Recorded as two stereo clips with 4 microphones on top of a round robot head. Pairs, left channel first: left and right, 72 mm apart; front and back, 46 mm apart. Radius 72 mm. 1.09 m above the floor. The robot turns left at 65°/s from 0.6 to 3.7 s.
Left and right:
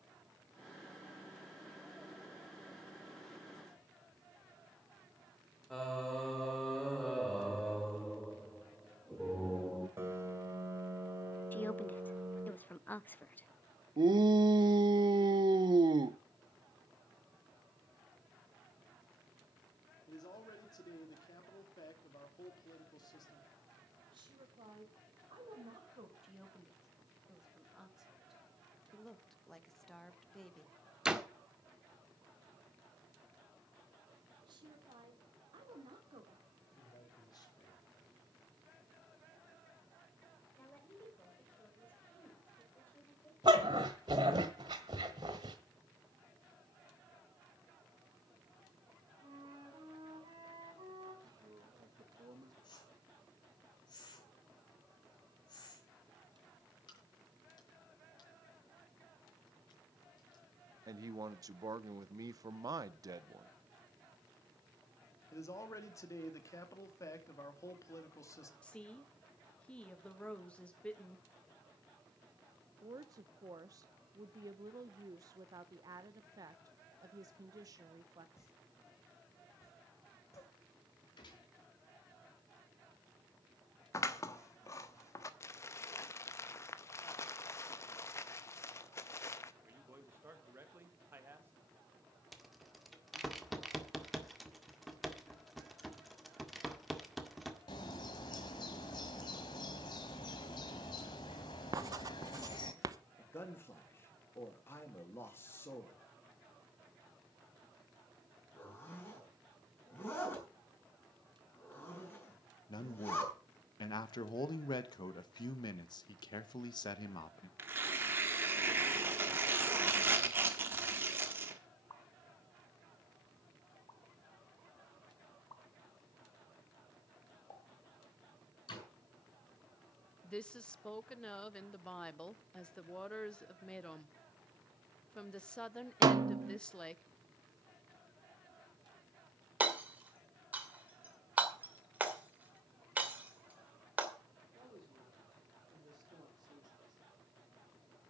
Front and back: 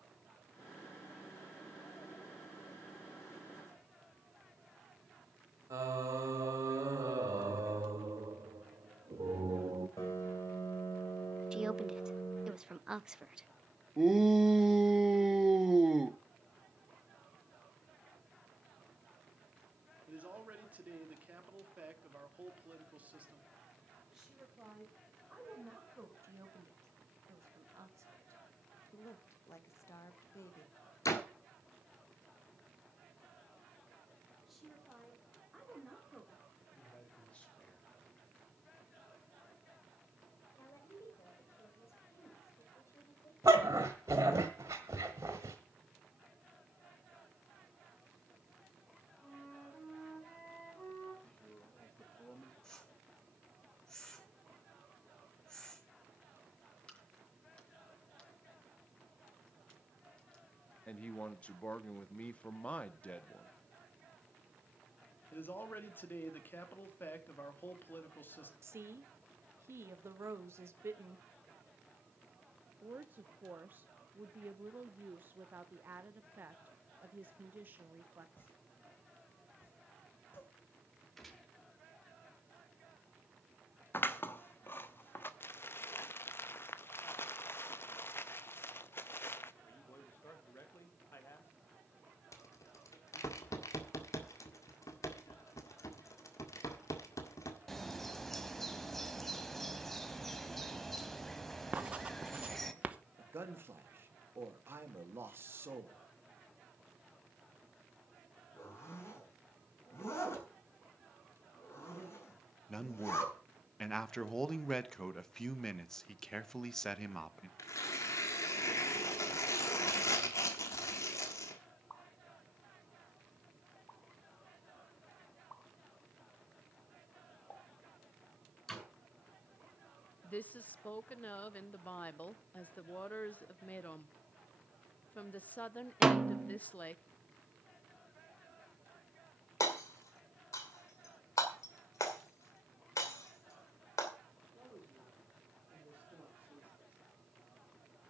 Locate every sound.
5.7 s singing: straight behind, 1.6 m
10.0 s a piano: 35° right, 2 m
11.5 s a woman speaking: 125° left, 0.6 m
14.0 s a shout: 95° right, 0.6 m
20.1 s a man speaking: 125° left, 2.5 m
24.1 s a woman speaking: 95° right, 4.5 m
26.2 s a woman speaking: 175° right, 2 m
28.9 s a woman speaking: 5° left, 1.5 m
31.1 s a door slam: 10° right, 1.8 m
34.4 s a woman speaking: 90° right, 3 m
36.8 s a man speaking: 65° left, 5.5 m
40.6 s a woman speaking: 25° left, 5 m
43.4 s a dog barking: 130° right, 1.4 m
49.2 s a flute: 85° right, 5 m
51.2 s a man speaking: 70° right, 2.0 m
52.6 s a whoosh: 75° left, 5 m
56.9 s a crack: 70° left, 5 m
60.9 s a man speaking: 60° right, 0.6 m
65.3 s a man speaking: 45° left, 2.5 m
68.6 s a woman speaking: 165° left, 1.9 m
72.8 s a woman speaking: 125° right, 0.6 m
78.4 s a pop: 45° left, 5 m
81.2 s a gunshot: 90° left, 4.5 m
83.9 s scissors: 40° left, 1.3 m
85.4 s crumpling: 40° left, 0.8 m
89.6 s a man speaking: 35° right, 2.0 m
92.3 s a rattle: straight ahead, 1.9 m
97.7 s a bird: 85° left, 1.2 m
101.7 s writing: 120° right, 1.0 m
103.2 s a man speaking: 150° left, 2.5 m
108.6 s a zipper: 30° left, 5.5 m
112.7 s a man speaking: 80° left, 1.0 m
117.6 s tearing paper: 30° right, 1.4 m
121.9 s a pop: 55° left, 1.6 m
128.7 s a door slam: 80° left, 6.5 m
130.2 s a woman speaking: 20° left, 0.6 m
136.0 s a snare drum: 105° right, 0.5 m
139.6 s hammering: 20° right, 2.5 m
144.6 s a man speaking: 120° right, 3.5 m